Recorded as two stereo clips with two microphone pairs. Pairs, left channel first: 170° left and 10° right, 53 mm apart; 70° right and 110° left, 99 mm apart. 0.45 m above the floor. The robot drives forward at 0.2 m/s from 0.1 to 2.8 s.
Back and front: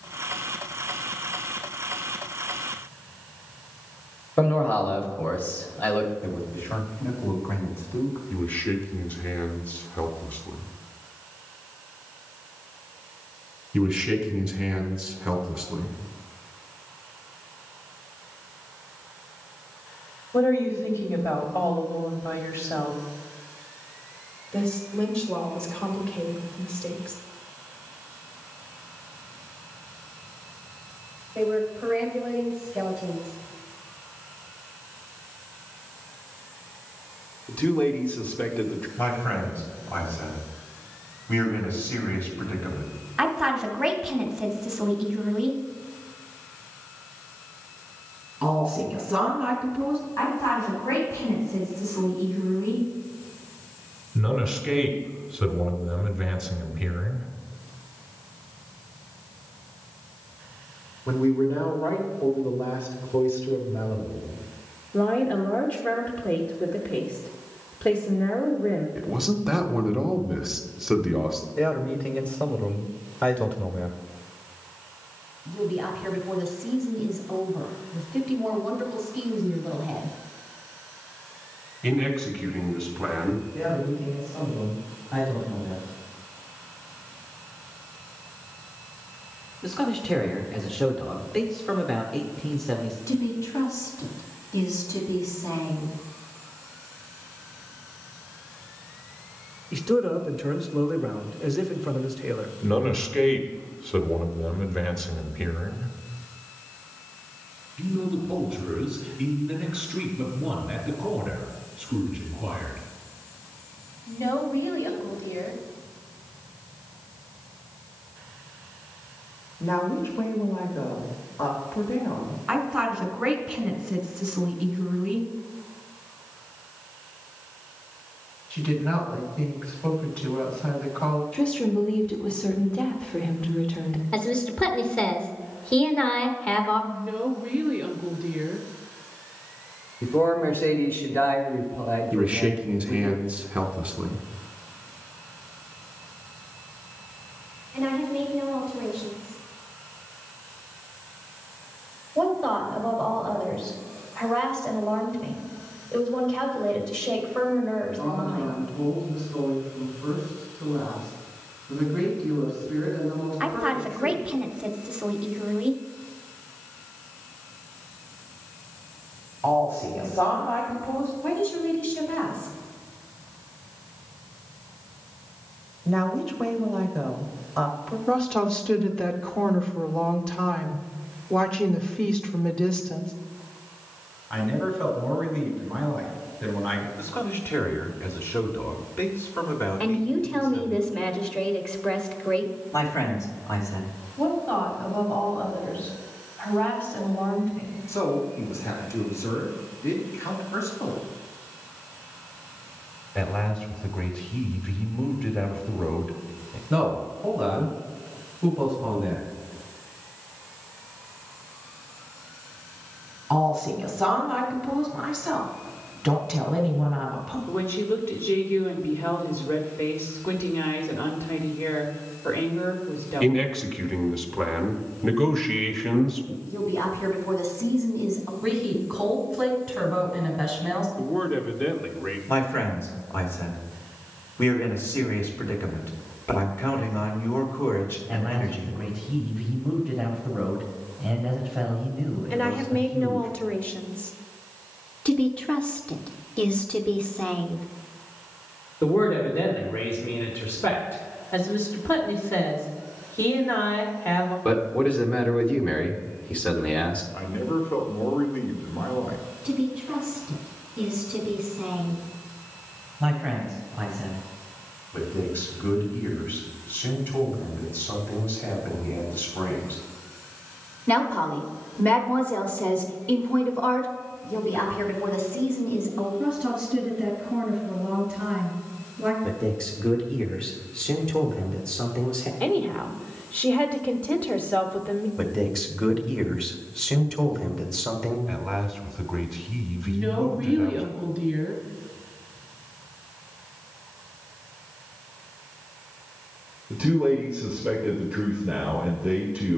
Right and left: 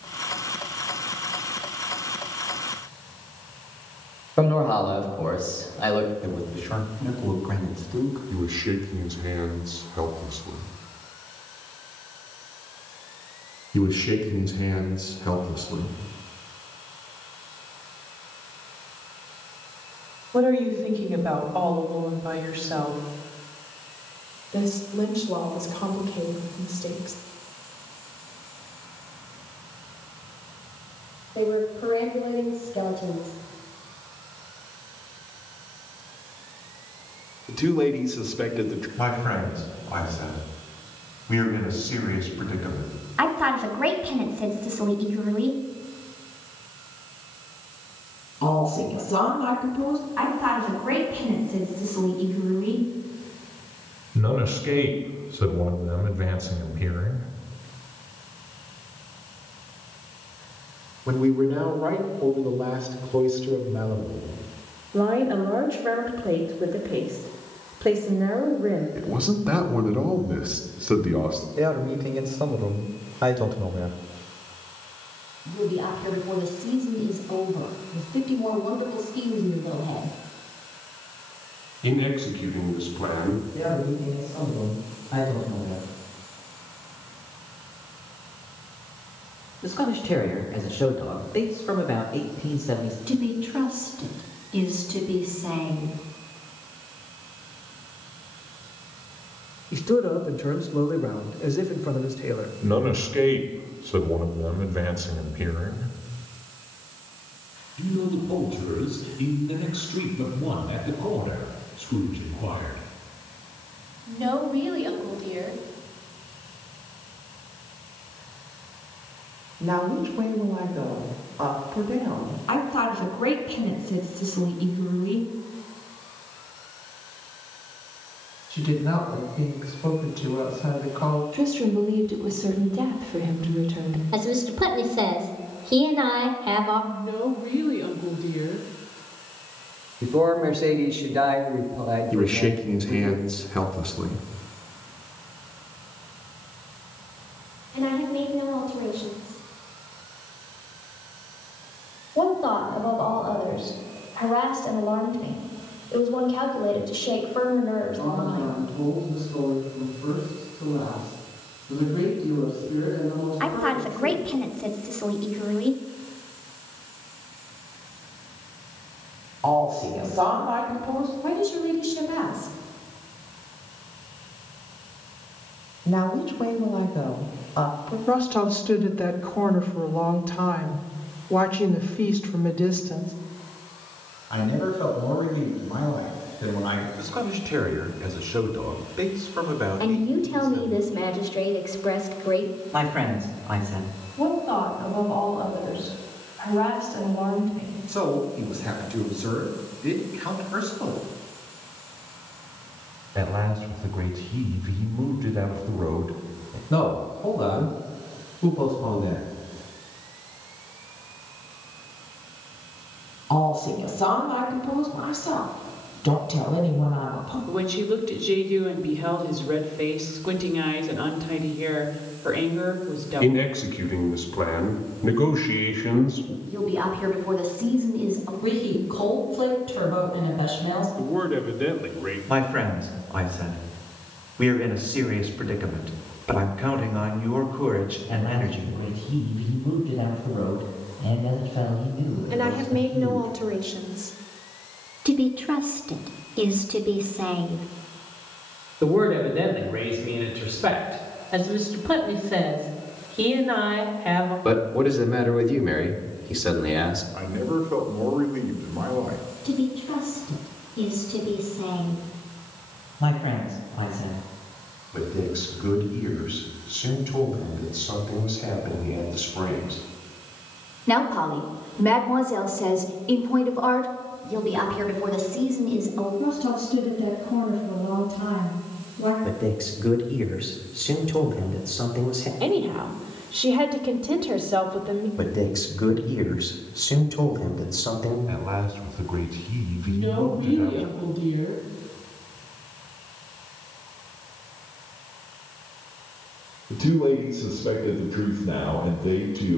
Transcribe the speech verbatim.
From Norhala, of course. I looked with the sharp-knuckle of granite. Luke, he was shaking his hands helplessly. He was shaking his hands helplessly. What are you thinking about all alone by yourself? This lynch law was complicated with mistakes. They were perambulating skeletons. The two ladies suspected the... My friends, I said, we are in a serious predicament. I've thought of a great penance, said Cicely eagerly. I'll sing a song, I proposed. I've thought of a great penance, said Cicely eagerly. None escape, said one of them, advancing and peering. When we were now right over the last cloister of Malibor. Line a large round plate with the paste. Place a narrow rim. It wasn't that one at all, miss, said the Austin. They are meeting in some room. I don't know where. You'll be out here before the season is over, with fifty more wonderful schemes in your little head. In executing this plan... They are meeting in some room. I don't know where. The Scottish Terrier, as a show dog, dates from about eighteen seventy. To be trusted is to be sane. He stood up and turned slowly round, as if in front of his tailor. None escape, said one of them, advancing and peering. You know the poulterers in the next street but one at the corner? Scrooge inquired. No, really, Uncle dear. Now which way will I go? Up or down? I've thought of a great penance, said Cicely eagerly. She did not like being spoken to outside the college. Tristram believed it was certain death for him to return. As Mister Putney says, he and I have our... No, really, Uncle dear. Before Mercedes should die, he replied... He was shaking his hands helplessly. And I have made no alterations. One thought, above all others, harassed and alarmed me. It was one calculated to shake firmer nerves than mine. Told the story from first to last, with a great deal of spirit and the most... I've thought of a great penance, said Cicely eagerly. I'll sing a song I composed. Why does your ladyship ask? Now which way will I go? Up. Rostov stood at that corner for a long time, watching the feast from a distance. I never felt more relieved in my life than when I... The Scottish Terrier, as a show dog, dates from about... And you tell me this magistrate expressed great... My friends, I said. One thought, above all others, harassed and alarmed me. So he was happy to observe, did Count Ursula. At last, with a great heave, he moved it out of the road. No, hold on. Who postponed that? I'll sing a song I composed myself. Don't tell anyone I'm a punk. When she looked at Jagu and beheld his red face, squinting eyes, and untidy hair, her anger was doubled. In executing this plan, negotiations... You'll be up here before the season is over. Reheat cold plate, turbo, and a bechamel. The word evidently great. My friends, I said, we are in a serious predicament, but I'm counting on your courage and energy. Great heave, he moved it out of the road. And as it fell, he knew. And I have made no alterations. To be trusted is to be saved. The word evidently raised me in its respect. As Mister Putney says, he and I have... A... But what is the matter with you, Mary? He suddenly asked. I never felt more relieved in my life. To be trusted is to be saved. My friends, I said. With Dick's good ears soon told him that something was happening at the Springs. Now, Polly, Mademoiselle says, in point of art, you'll be up here before the season is over. Rostov stood at that corner for a long time. But Dick's good ears soon told him that something was happening. Anyhow, she had to content herself with the... But Dick's good ears soon told him that something... At last, with a great heave, he... No, really, Uncle dear. The two ladies suspected the truth now, and they, too,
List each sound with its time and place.
4.4 s a man speaking: 140° right, 1.6 m
6.2 s a man speaking: 155° right, 1.9 m
8.3 s a man speaking: 125° left, 1.0 m
13.7 s a man speaking: 85° right, 1.8 m
20.3 s a woman speaking: 160° left, 2.5 m
24.5 s a woman speaking: 125° right, 2 m
31.4 s a woman speaking: 105° right, 1.7 m
37.5 s a man speaking: 165° right, 0.9 m
39.0 s a man speaking: 140° right, 2.5 m
43.2 s a woman speaking: 60° left, 1.1 m
48.4 s a woman speaking: 90° right, 3 m
50.2 s a woman speaking: 175° left, 3 m
54.1 s a man speaking: 75° left, 1.6 m
61.1 s a man speaking: 160° left, 1.8 m
64.9 s a woman speaking: 145° left, 0.9 m
69.0 s a man speaking: 55° left, 0.8 m
71.5 s a man speaking: 110° left, 1.3 m
75.5 s a woman speaking: 100° right, 2.5 m
81.8 s a man speaking: 105° right, 2.5 m
83.5 s a man speaking: 130° right, 2.5 m
89.6 s a man speaking: 110° right, 0.8 m
93.1 s a woman speaking: 175° right, 3 m
99.7 s a man speaking: 100° right, 0.8 m
102.6 s a man speaking: 95° left, 0.9 m
107.8 s a man speaking: 90° right, 3 m
114.1 s a woman speaking: 165° left, 3 m
119.6 s a woman speaking: 155° left, 1.2 m
122.5 s a woman speaking: 85° right, 1.8 m
128.5 s a woman speaking: 120° right, 3 m
131.3 s a woman speaking: 115° left, 1.0 m
134.1 s a woman speaking: 105° left, 1.0 m
136.9 s a woman speaking: 60° right, 1.4 m
140.0 s a man speaking: 135° left, 1.2 m
142.1 s a man speaking: straight ahead, 0.9 m
147.7 s a woman speaking: 95° right, 1.8 m
152.2 s a woman speaking: 115° right, 2.5 m
158.0 s a man speaking: 115° right, 3 m
163.4 s a woman speaking: 10° right, 0.7 m
169.4 s a woman speaking: 155° left, 2 m
171.2 s a woman speaking: 130° right, 2.5 m
175.8 s a woman speaking: 105° right, 1.6 m
178.1 s a woman speaking: 130° right, 0.8 m
184.3 s a man speaking: 120° right, 2 m
187.0 s a man speaking: 145° left, 1.4 m
189.8 s a woman speaking: 120° right, 1.3 m
192.7 s a man speaking: 175° left, 2 m
194.2 s a woman speaking: 135° right, 2.5 m
197.9 s a man speaking: 170° right, 2.5 m
203.2 s a man speaking: 105° left, 1.3 m
206.7 s a man speaking: 95° right, 1.7 m
213.3 s a woman speaking: 95° right, 2.5 m
217.5 s a woman speaking: 150° left, 1.5 m
223.2 s a man speaking: 105° right, 1.1 m
226.4 s a woman speaking: straight behind, 2.5 m
228.4 s a woman speaking: 100° right, 3.5 m
231.0 s a man speaking: 175° left, 0.9 m
232.3 s a man speaking: straight behind, 1.2 m
238.1 s a man speaking: 100° right, 2 m
242.3 s a woman speaking: 115° left, 1.2 m
245.1 s a woman speaking: 155° left, 0.7 m
248.8 s a man speaking: 170° left, 1.3 m
251.3 s a woman speaking: 175° left, 1.5 m
254.4 s a man speaking: 165° right, 1.1 m
257.1 s a man speaking: 150° left, 1.1 m
259.4 s a woman speaking: 90° right, 2.5 m
263.0 s a man speaking: 100° right, 2 m
264.9 s a man speaking: 140° right, 3 m
270.9 s a woman speaking: 140° right, 1.2 m
274.2 s a woman speaking: 165° right, 2 m
276.2 s a woman speaking: 90° right, 3 m
279.2 s a man speaking: 140° right, 1.2 m
282.4 s a woman speaking: 110° left, 1.1 m
285.2 s a man speaking: 115° right, 1.5 m
288.3 s a man speaking: 80° left, 1.1 m
289.9 s a woman speaking: 85° right, 2.5 m
296.7 s a man speaking: 75° right, 1.9 m